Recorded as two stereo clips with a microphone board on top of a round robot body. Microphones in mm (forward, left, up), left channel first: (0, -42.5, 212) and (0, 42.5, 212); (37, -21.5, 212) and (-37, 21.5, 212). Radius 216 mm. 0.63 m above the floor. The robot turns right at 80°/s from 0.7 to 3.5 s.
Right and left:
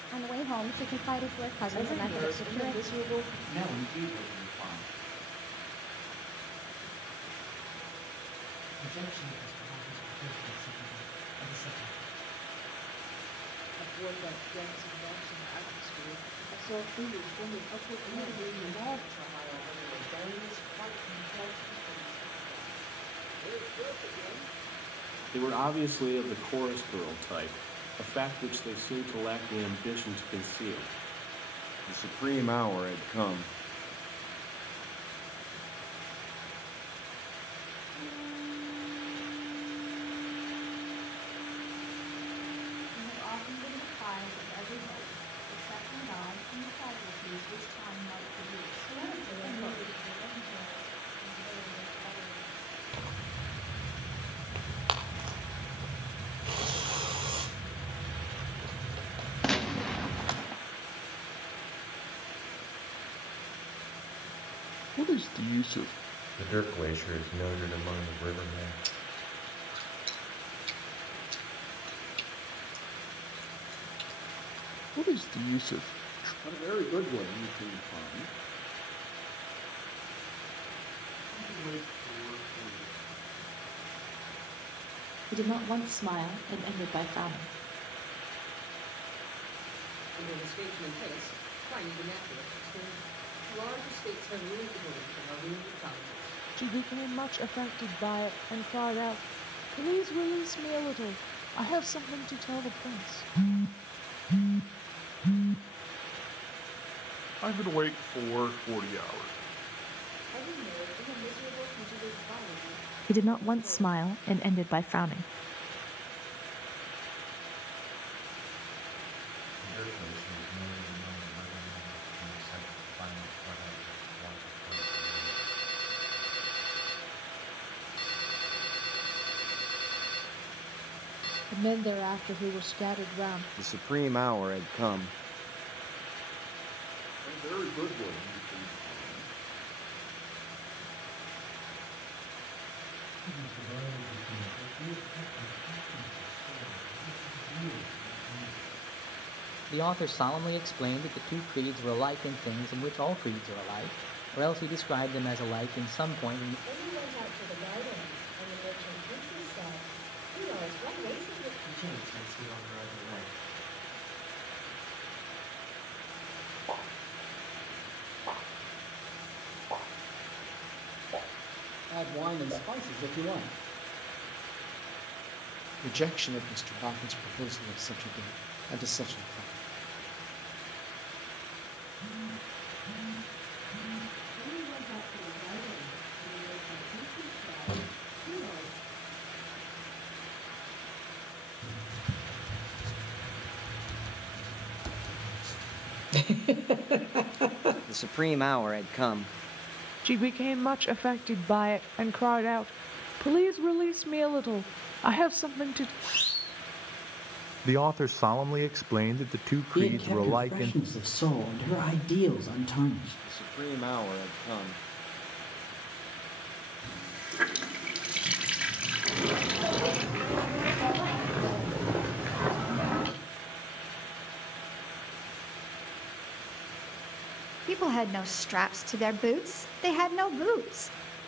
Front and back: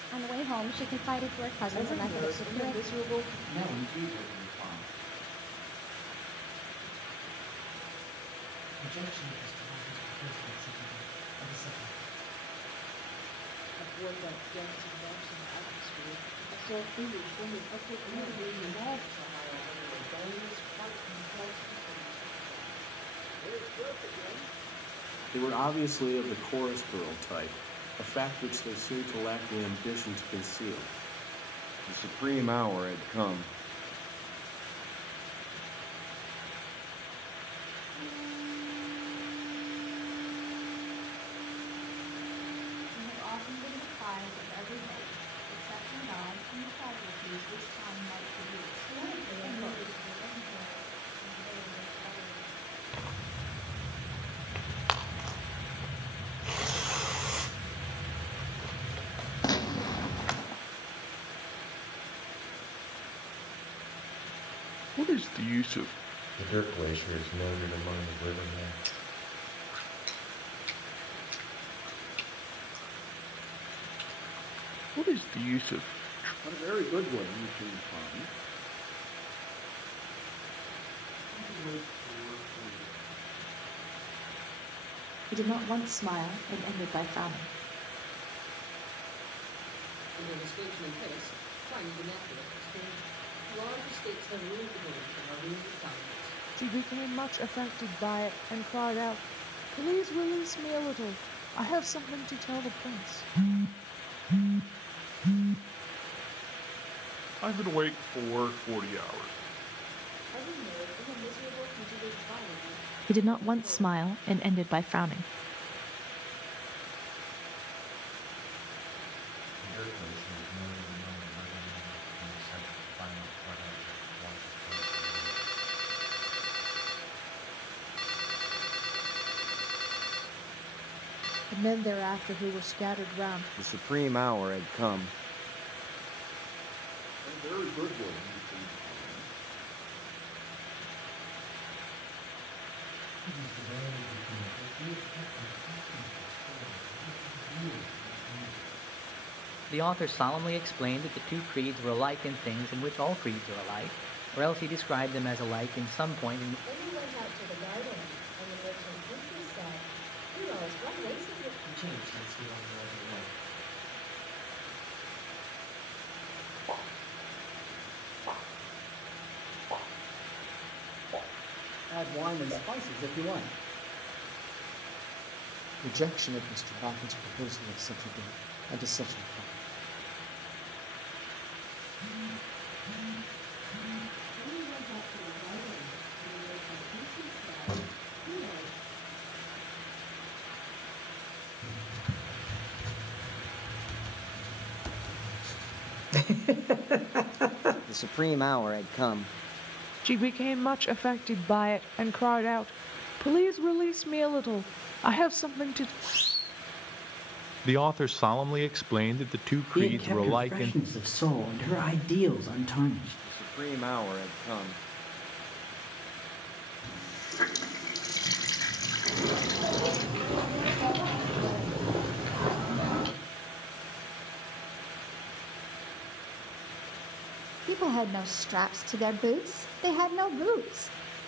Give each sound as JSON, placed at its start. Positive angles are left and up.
{"t": 0.1, "sound": "a woman speaking", "azimuth_deg": -140, "distance_m": 1.3}
{"t": 1.7, "sound": "a woman speaking", "azimuth_deg": -40, "distance_m": 3.5}
{"t": 3.5, "sound": "a woman speaking", "azimuth_deg": 165, "distance_m": 5.0}
{"t": 8.8, "sound": "a man speaking", "azimuth_deg": 160, "distance_m": 6.0}
{"t": 13.8, "sound": "a woman speaking", "azimuth_deg": -50, "distance_m": 2.5}
{"t": 18.1, "sound": "a woman speaking", "azimuth_deg": 140, "distance_m": 5.5}
{"t": 23.4, "sound": "a man speaking", "azimuth_deg": 95, "distance_m": 2.0}
{"t": 25.3, "sound": "a man speaking", "azimuth_deg": 25, "distance_m": 2.5}
{"t": 31.9, "sound": "a man speaking", "azimuth_deg": -150, "distance_m": 1.7}
{"t": 37.9, "sound": "a violin", "azimuth_deg": -165, "distance_m": 7.0}
{"t": 43.0, "sound": "a woman speaking", "azimuth_deg": -150, "distance_m": 6.0}
{"t": 48.9, "sound": "a woman speaking", "azimuth_deg": 180, "distance_m": 5.5}
{"t": 52.9, "sound": "tearing paper", "azimuth_deg": 70, "distance_m": 0.5}
{"t": 59.4, "sound": "a gunshot", "azimuth_deg": -5, "distance_m": 1.8}
{"t": 65.0, "sound": "a man speaking", "azimuth_deg": -105, "distance_m": 1.0}
{"t": 66.4, "sound": "a man speaking", "azimuth_deg": -35, "distance_m": 3.0}
{"t": 68.8, "sound": "chewing", "azimuth_deg": 75, "distance_m": 3.0}
{"t": 75.0, "sound": "a man speaking", "azimuth_deg": -100, "distance_m": 0.7}
{"t": 76.4, "sound": "a man speaking", "azimuth_deg": -135, "distance_m": 1.7}
{"t": 81.3, "sound": "a man speaking", "azimuth_deg": 175, "distance_m": 8.0}
{"t": 85.3, "sound": "a woman speaking", "azimuth_deg": 110, "distance_m": 3.0}
{"t": 90.2, "sound": "a man speaking", "azimuth_deg": 155, "distance_m": 3.0}
{"t": 96.6, "sound": "a woman speaking", "azimuth_deg": -70, "distance_m": 0.8}
{"t": 103.3, "sound": "a phone buzzing", "azimuth_deg": -155, "distance_m": 0.8}
{"t": 107.4, "sound": "a man speaking", "azimuth_deg": -145, "distance_m": 1.5}
{"t": 110.3, "sound": "a woman speaking", "azimuth_deg": 115, "distance_m": 2.5}
{"t": 113.1, "sound": "a woman speaking", "azimuth_deg": -140, "distance_m": 0.6}
{"t": 119.6, "sound": "a man speaking", "azimuth_deg": 115, "distance_m": 5.0}
{"t": 124.7, "sound": "a ringtone", "azimuth_deg": -115, "distance_m": 4.0}
{"t": 131.5, "sound": "a woman speaking", "azimuth_deg": 100, "distance_m": 0.9}
{"t": 133.6, "sound": "a man speaking", "azimuth_deg": 110, "distance_m": 0.6}
{"t": 137.2, "sound": "a man speaking", "azimuth_deg": -165, "distance_m": 3.5}
{"t": 143.2, "sound": "a man speaking", "azimuth_deg": -165, "distance_m": 8.5}
{"t": 144.8, "sound": "a man speaking", "azimuth_deg": 180, "distance_m": 6.5}
{"t": 149.7, "sound": "a man speaking", "azimuth_deg": -105, "distance_m": 1.4}
{"t": 156.7, "sound": "a woman speaking", "azimuth_deg": 105, "distance_m": 4.5}
{"t": 161.6, "sound": "a man speaking", "azimuth_deg": 160, "distance_m": 8.0}
{"t": 166.7, "sound": "a pop", "azimuth_deg": 160, "distance_m": 9.0}
{"t": 171.9, "sound": "a man speaking", "azimuth_deg": 90, "distance_m": 4.0}
{"t": 175.8, "sound": "a man speaking", "azimuth_deg": 180, "distance_m": 1.7}
{"t": 182.0, "sound": "a phone buzzing", "azimuth_deg": 150, "distance_m": 8.0}
{"t": 184.4, "sound": "a woman speaking", "azimuth_deg": 180, "distance_m": 10.0}
{"t": 187.7, "sound": "a crack", "azimuth_deg": -75, "distance_m": 2.5}
{"t": 191.6, "sound": "writing", "azimuth_deg": 50, "distance_m": 4.0}
{"t": 196.1, "sound": "a giggle", "azimuth_deg": 90, "distance_m": 0.9}
{"t": 197.9, "sound": "a man speaking", "azimuth_deg": -5, "distance_m": 0.8}
{"t": 200.1, "sound": "a woman speaking", "azimuth_deg": 30, "distance_m": 0.9}
{"t": 206.0, "sound": "a siren", "azimuth_deg": -160, "distance_m": 8.5}
{"t": 207.7, "sound": "a man speaking", "azimuth_deg": 70, "distance_m": 0.6}
{"t": 209.8, "sound": "a man speaking", "azimuth_deg": -105, "distance_m": 2.0}
{"t": 213.2, "sound": "a man speaking", "azimuth_deg": -100, "distance_m": 1.5}
{"t": 216.8, "sound": "a running tap", "azimuth_deg": 15, "distance_m": 2.5}
{"t": 219.1, "sound": "footsteps", "azimuth_deg": 165, "distance_m": 8.5}
{"t": 227.7, "sound": "a woman speaking", "azimuth_deg": 180, "distance_m": 1.2}